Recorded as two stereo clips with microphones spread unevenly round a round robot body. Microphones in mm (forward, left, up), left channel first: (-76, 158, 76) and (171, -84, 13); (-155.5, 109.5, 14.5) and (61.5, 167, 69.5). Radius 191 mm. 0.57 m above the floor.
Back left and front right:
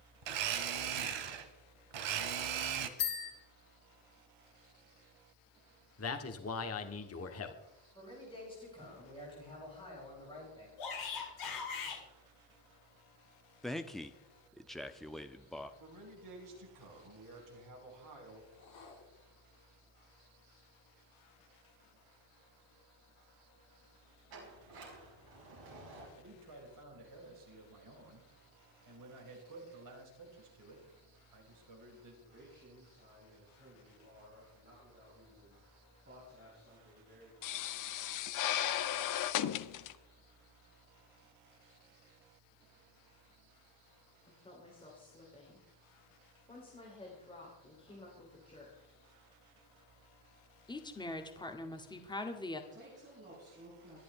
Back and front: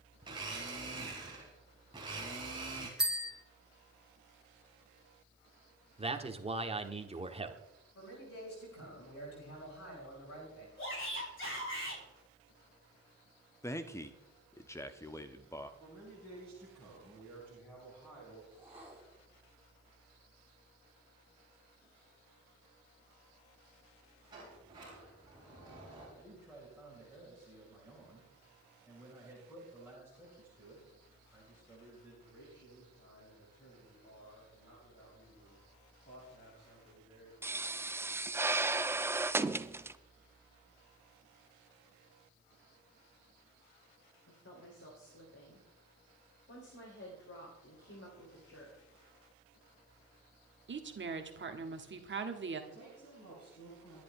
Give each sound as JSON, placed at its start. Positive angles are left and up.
{"t": 0.2, "sound": "a blender", "azimuth_deg": -60, "distance_m": 1.2}
{"t": 3.0, "sound": "a bell", "azimuth_deg": 105, "distance_m": 4.0}
{"t": 6.0, "sound": "a man speaking", "azimuth_deg": 85, "distance_m": 1.8}
{"t": 8.0, "sound": "a man speaking", "azimuth_deg": -145, "distance_m": 7.5}
{"t": 10.8, "sound": "a shout", "azimuth_deg": 170, "distance_m": 7.5}
{"t": 13.6, "sound": "a man speaking", "azimuth_deg": -120, "distance_m": 0.7}
{"t": 15.8, "sound": "a man speaking", "azimuth_deg": -80, "distance_m": 4.0}
{"t": 18.5, "sound": "a whoosh", "azimuth_deg": 100, "distance_m": 5.5}
{"t": 24.3, "sound": "a sliding door", "azimuth_deg": -65, "distance_m": 5.0}
{"t": 26.2, "sound": "a man speaking", "azimuth_deg": -75, "distance_m": 4.0}
{"t": 32.2, "sound": "a man speaking", "azimuth_deg": -105, "distance_m": 5.0}
{"t": 37.4, "sound": "a pop", "azimuth_deg": 105, "distance_m": 0.8}
{"t": 44.3, "sound": "a woman speaking", "azimuth_deg": -145, "distance_m": 2.5}
{"t": 50.7, "sound": "a woman speaking", "azimuth_deg": 55, "distance_m": 1.8}
{"t": 52.7, "sound": "a woman speaking", "azimuth_deg": -115, "distance_m": 6.0}